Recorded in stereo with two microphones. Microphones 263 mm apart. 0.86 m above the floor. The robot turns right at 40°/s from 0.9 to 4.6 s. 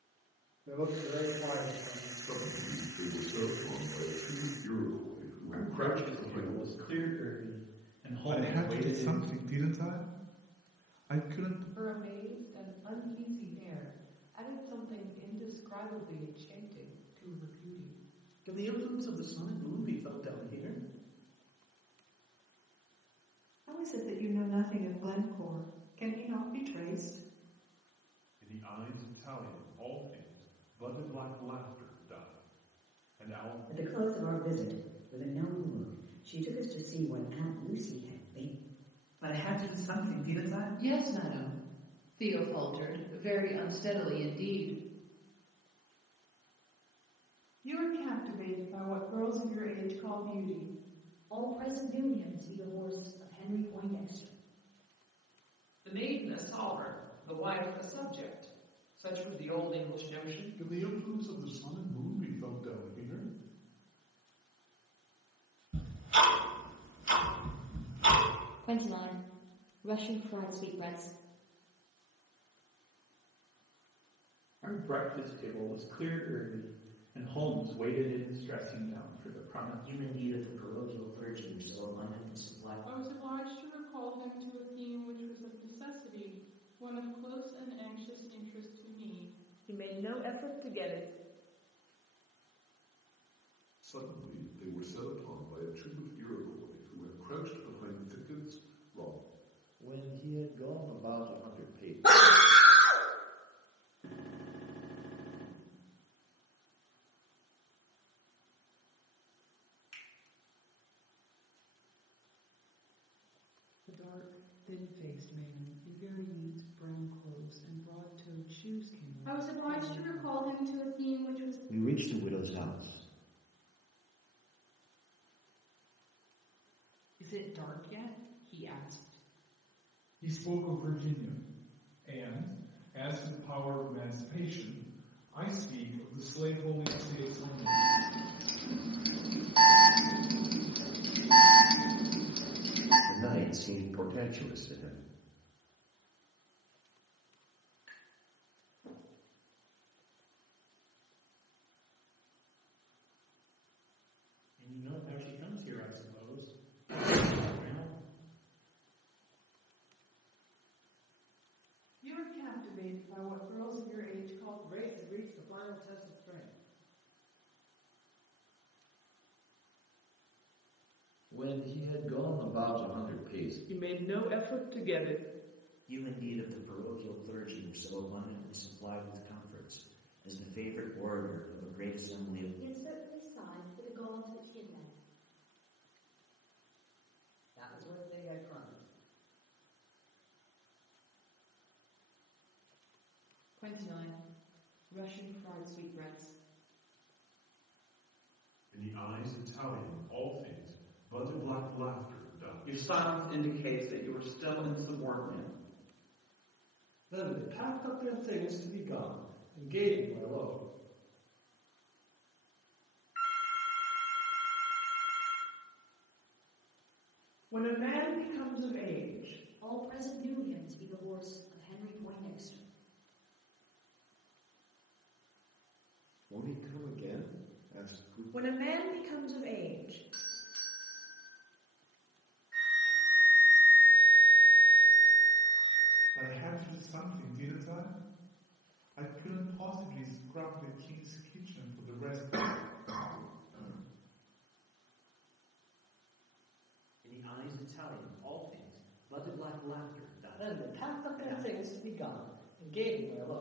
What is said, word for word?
It looks very quiet. But it had to be something, didn't I? I couldn't. Her amazed and uneasy air added something indescribably enchanting to her beauty. Can the influence of the sun and moon be felt down here? How is it that you know nothing of Glencore? Can he not be traced? In the eyes of Talion, all things but the black laughter died. And our... At the close of our visit, with a known wound, she took us to see what Aunt Lucy had been. But I had to do something, didn't I? Yes, madam. Theo faltered, very unsteadily indeed. You are captivated by what girls of your age call beauty. All present knew him to be the horse of Henry Poindexter. The maiden a sovereign, the wife a subject. Such was the old English notion. Can the influence of the sun and moon be felt down here? twenty-nine. Russian fried sweetbreads. Our breakfast table was cleared early, and Holmes waited in his dressing gown for the promised human need of the parochial clergy was so abundant to supply. I was obliged to recall him to a theme which was of necessity, one of close and anxious interest to me. He made no effort to get it. Suddenly, they were set upon by a troop of Iroquois who had crouched behind thickets, wrong. When he had gone about a hundred paces, the dark, thin-faced man in very neat brown clothes and broad-toed shoes came up. I was obliged to recall him to a theme which was... We reached the widow's house. Is it dark yet? He asked. He spoke of Virginia, and, as to the power of emancipation, I speak of the slave-holding states only. The night seemed portentous to him. And you know how she comes here, I suppose. You are captivated by what girls of your age call grace to reach the final test of strength. When he had gone about a hundred paces, he made no effort to get it. Human need of the parochial clergy were so abundantly supplied with comforts, as the favorite orator of a great assembly of... He had certainly signed for the gold which he had left. That was what they had promised. twenty-nine. Russian fried sweetbreads. In the eyes of Talion, all things but the black laughter died. Your silence indicates that you are still insubordinate. Then they packed up their things to be gone, and gave me my load. When a man becomes of age, all present knew him to be the horse of Henry Poindexter. Won't he come again? Asked Cooper. When a man becomes of age, but I had to do something, didn't I? I couldn't possibly scrub the king's kitchen for the rest of it. In the eyes of Talion, all things but the black laughter died. Then they packed up their things to be gone, and gave me my load.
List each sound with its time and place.
0.7 s a man speaking: 55° right, 1.1 m; by 2.1 s 10° right, 1.1 m
2.2 s a man speaking: 5° left, 1.9 m; by 6.5 s 100° left, 1.9 m
5.5 s a man speaking: 65° left (ahead or behind), 1.8 m
8.3 s a man speaking: 45° right (ahead or behind), 0.5 m
11.8 s a woman speaking: 20° right (ahead or behind), 1.1 m
18.4 s a man speaking: 70° left (ahead or behind), 1.1 m
23.7 s a woman speaking: 30° right (ahead or behind), 1.0 m
28.4 s a man speaking: 5° right (ahead or behind), 1.2 m
33.7 s a woman speaking: 25° right (ahead or behind), 0.9 m
39.2 s a man speaking: 70° left (ahead or behind), 1.4 m
40.8 s a woman speaking: 35° left (ahead or behind), 1.0 m
47.6 s a woman speaking: 25° left (ahead or behind), 1.3 m
51.3 s a woman speaking: 50° left (ahead or behind), 1.7 m
55.9 s a woman speaking: 70° left (ahead or behind), 1.8 m
60.6 s a man speaking: 15° left (ahead or behind), 0.9 m
65.7 s ticking: 50° right (ahead or behind), 0.9 m
68.6 s a woman speaking: 20° left (ahead or behind), 0.6 m
74.6 s a man speaking: 30° left (ahead or behind), 1.0 m
79.8 s a man speaking: 55° left (ahead or behind), 1.8 m
82.8 s a woman speaking: 20° right (ahead or behind), 0.9 m
89.7 s a woman speaking: 10° left (ahead or behind), 0.5 m
93.8 s a man speaking: 40° left (ahead or behind), 1.3 m
99.8 s a man speaking: 35° right (ahead or behind), 0.5 m
102.0 s a scream: 45° left (ahead or behind), 1.1 m
104.0 s a gunshot: 55° left (ahead or behind), 1.2 m
109.9 s a finger snap: 65° left (ahead or behind), 1.2 m
113.9 s a woman speaking: 50° left (ahead or behind), 0.7 m
119.2 s a woman speaking: 55° left (ahead or behind), 1.6 m
121.7 s a man speaking: 30° left (ahead or behind), 0.5 m
127.2 s a woman speaking: 45° left (ahead or behind), 0.7 m
130.2 s a man speaking: 65° left (ahead or behind), 1.6 m
136.9 s an alarm: 20° right (ahead or behind), 0.5 m
143.1 s a man speaking: 15° right (ahead or behind), 0.5 m
147.9 s tapping: 65° left (ahead or behind), 1.6 m
154.6 s a man speaking: 30° right (ahead or behind), 0.8 m
156.9 s a whoosh: 70° left (ahead or behind), 1.4 m
162.0 s a woman speaking: 45° left (ahead or behind), 1.5 m
164.6 s a man speaking: 60° left (ahead or behind), 0.7 m
171.3 s a man speaking: 70° left (ahead or behind), 0.8 m
173.7 s a woman speaking: 45° left (ahead or behind), 0.5 m
175.9 s a man speaking: 35° left (ahead or behind), 0.8 m
182.6 s a woman speaking: 35° left (ahead or behind), 1.5 m
187.6 s a man speaking: 25° left (ahead or behind), 1.2 m
193.6 s a woman speaking: 30° left (ahead or behind), 0.8 m
198.7 s a man speaking: 75° left (ahead or behind), 1.9 m
202.6 s a woman speaking: 70° left (ahead or behind), 1.6 m
207.1 s a man speaking: 35° right (ahead or behind), 0.8 m
213.2 s a phone ringing: 30° left (ahead or behind), 0.9 m
217.5 s a woman speaking: 60° left (ahead or behind), 0.8 m
219.6 s a woman speaking: 65° left (ahead or behind), 1.7 m
226.3 s a man speaking: 30° right (ahead or behind), 0.6 m
228.3 s a woman speaking: 40° right (ahead or behind), 0.6 m
230.1 s a doorbell: 20° left (ahead or behind), 1.5 m
232.5 s a flute: 5° left (ahead or behind), 1.2 m
236.2 s a man speaking: 30° right (ahead or behind), 1.0 m
242.3 s a cough: 45° right (ahead or behind), 1.1 m
247.0 s a man speaking: 35° right (ahead or behind), 0.9 m
250.4 s a man speaking: 30° left (ahead or behind), 0.9 m